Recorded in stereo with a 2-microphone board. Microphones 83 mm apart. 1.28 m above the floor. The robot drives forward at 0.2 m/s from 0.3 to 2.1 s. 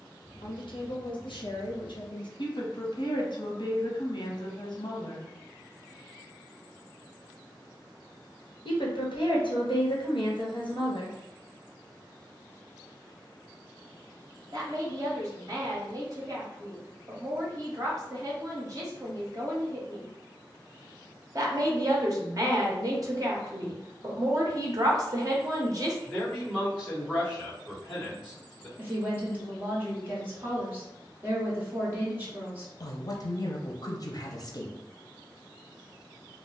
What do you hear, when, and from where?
0.4 s a woman speaking: 80° left, 0.7 m; by 2.3 s 65° left (ahead or behind), 0.8 m
2.4 s a woman speaking: 65° left (ahead or behind), 1.0 m
8.7 s a woman speaking: 75° left (ahead or behind), 1.3 m
14.5 s a woman speaking: 45° right (ahead or behind), 1.2 m
21.4 s a woman speaking: 45° right (ahead or behind), 0.9 m
26.1 s a man speaking: 10° left (ahead or behind), 1.6 m
28.8 s a woman speaking: 25° right (ahead or behind), 1.1 m
32.8 s a man speaking: 45° left (ahead or behind), 0.6 m